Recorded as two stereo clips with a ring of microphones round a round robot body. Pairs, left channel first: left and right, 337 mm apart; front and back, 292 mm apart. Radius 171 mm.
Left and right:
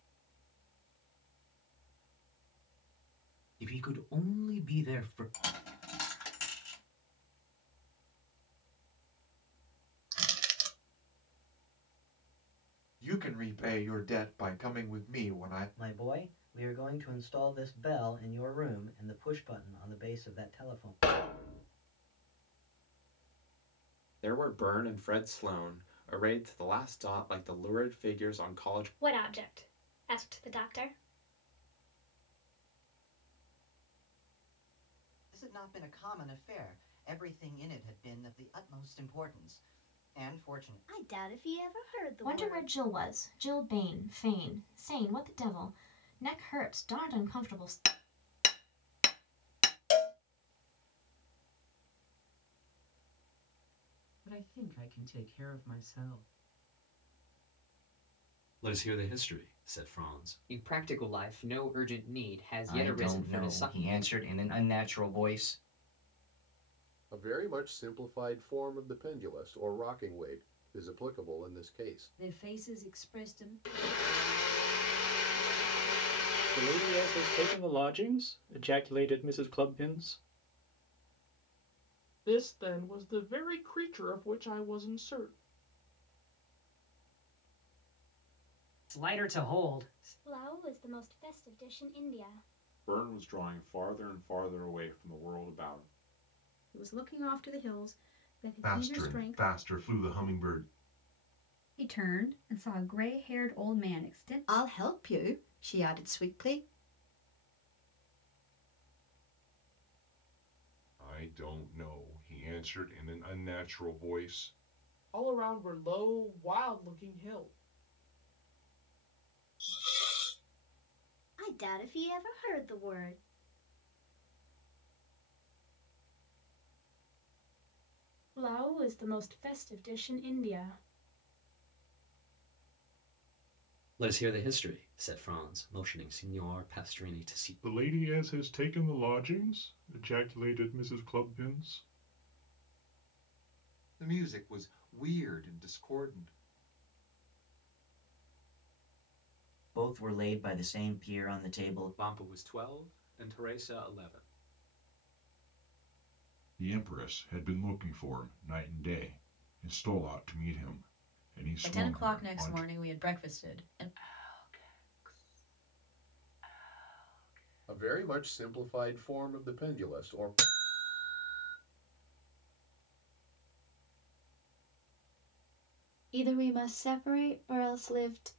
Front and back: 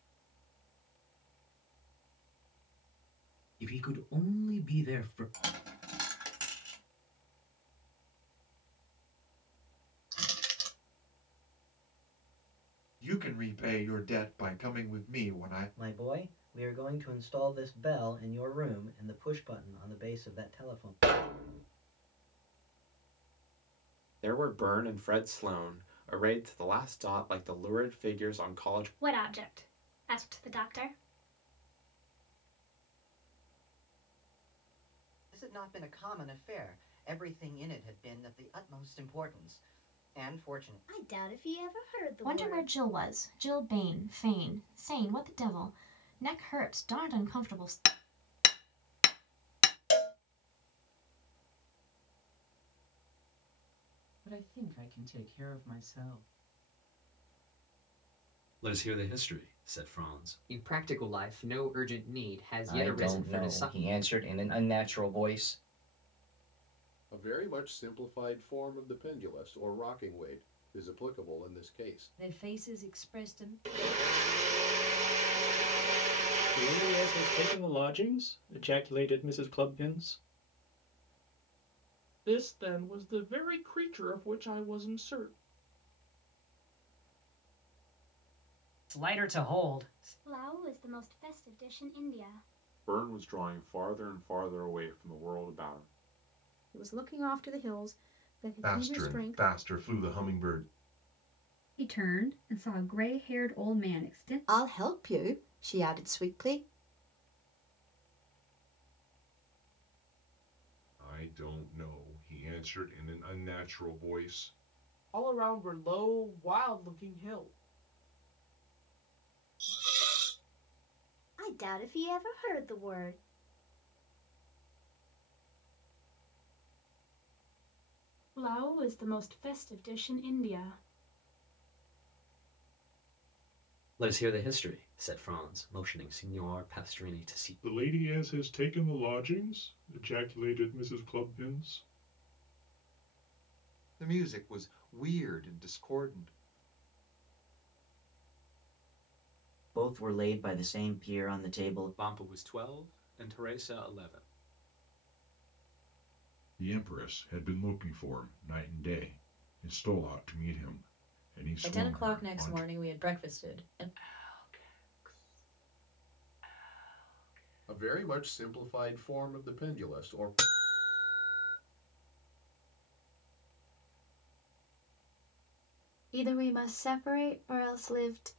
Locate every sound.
3.6 s a man speaking: 25° left, 1.6 m
5.3 s a dropped coin: 105° left, 1.8 m
10.1 s crushing: 135° right, 0.5 m
13.0 s a man speaking: 45° left, 1.4 m
15.8 s a man speaking: 115° left, 1.7 m
21.0 s knocking: 130° left, 0.8 m
24.2 s a man speaking: 135° left, 1.0 m
29.0 s a woman speaking: 150° left, 1.4 m
35.3 s a man speaking: 95° left, 2.0 m
40.9 s a woman speaking: 50° left, 1.1 m
42.2 s a woman speaking: 100° left, 2 m
47.9 s hammering: 30° left, 0.5 m
49.9 s a cowbell: 55° left, 1.4 m
54.2 s a woman speaking: 105° left, 2 m
58.6 s a man speaking: 145° left, 1.5 m
60.5 s a man speaking: 125° left, 1.5 m
62.7 s a man speaking: 75° left, 1.6 m
67.1 s a man speaking: 25° right, 0.8 m
72.2 s a woman speaking: 95° left, 1.8 m
73.7 s a blender: 120° left, 0.8 m
76.5 s a man speaking: 5° left, 0.8 m
82.3 s a woman speaking: 150° left, 0.9 m
88.9 s a man speaking: 95° left, 1.8 m
90.2 s a woman speaking: 155° left, 1.4 m
92.9 s a man speaking: 105° left, 0.8 m
96.7 s a woman speaking: 110° left, 0.9 m
98.6 s a man speaking: 110° left, 1.8 m
101.8 s a woman speaking: 45° left, 2.0 m
104.5 s a woman speaking: 105° left, 1.0 m
111.0 s a man speaking: 175° right, 1.6 m
115.1 s a woman speaking: 45° left, 1.4 m
119.6 s a hiss: 135° left, 0.5 m
121.4 s a woman speaking: 75° left, 1.0 m
128.4 s a woman speaking: 55° right, 1.0 m
134.0 s a man speaking: 105° right, 0.9 m
137.6 s a man speaking: 10° right, 1.3 m
144.0 s a woman speaking: 85° left, 1.2 m
149.8 s a man speaking: 85° left, 1.3 m
152.0 s a man speaking: 95° left, 1.3 m
156.6 s a man speaking: 40° right, 1.4 m
161.6 s a woman speaking: 100° left, 1.7 m
164.0 s whispering: 45° left, 1.8 m
167.7 s a man speaking: 20° left, 1.1 m
170.4 s a buzzer: 85° right, 0.9 m
176.1 s a woman speaking: 60° left, 1.1 m